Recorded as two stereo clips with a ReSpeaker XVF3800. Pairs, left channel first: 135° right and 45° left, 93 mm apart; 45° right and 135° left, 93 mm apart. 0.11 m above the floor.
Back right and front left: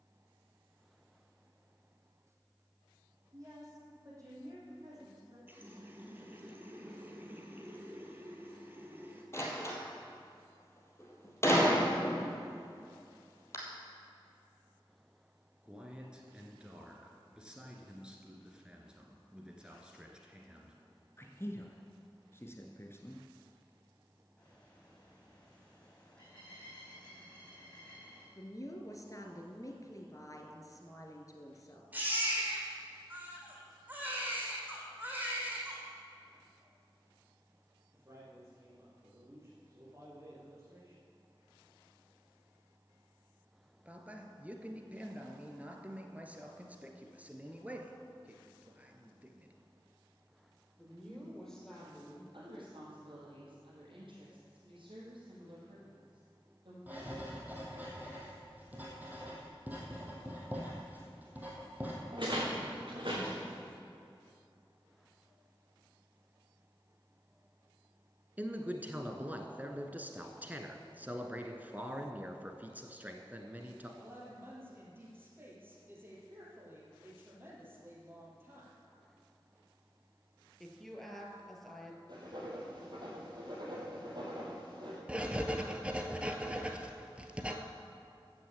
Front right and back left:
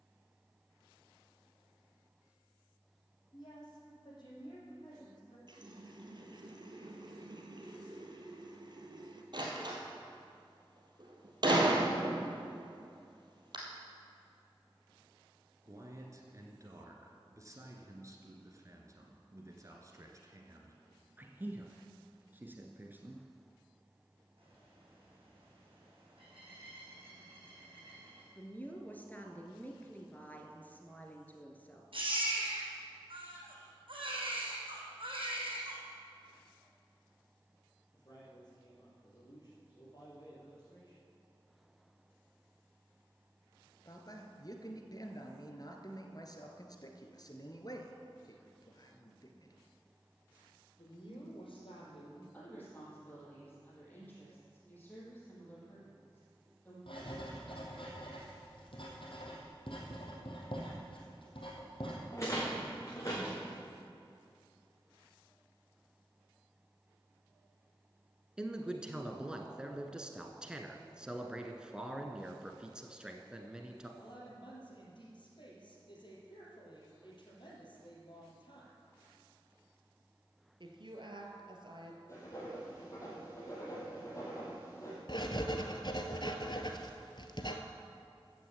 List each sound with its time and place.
3.3 s a woman speaking: 10° right, 5 m; by 5.4 s 5° right, 6 m
5.5 s a running tap: 110° left, 1.8 m
9.3 s a door slam: 165° left, 2.5 m
15.6 s a man speaking: 115° left, 1.8 m
21.2 s a man speaking: 175° right, 1.3 m
24.4 s a bird: 145° left, 5.5 m
28.4 s a woman speaking: 110° right, 1.7 m
31.9 s a baby crying: 115° left, 3.5 m
37.9 s a man speaking: 10° right, 3.5 m
43.9 s a man speaking: 25° right, 1.6 m
50.8 s a woman speaking: 50° right, 4 m
52.3 s a woman speaking: 25° left, 5 m
56.9 s writing: 25° right, 3 m
62.1 s a rattle: 10° left, 4 m
68.4 s a man speaking: 70° left, 1.1 m
74.0 s a woman speaking: 20° right, 4 m
80.6 s a woman speaking: 135° left, 2 m
82.1 s writing: 10° left, 4 m
85.1 s writing: 30° right, 1.0 m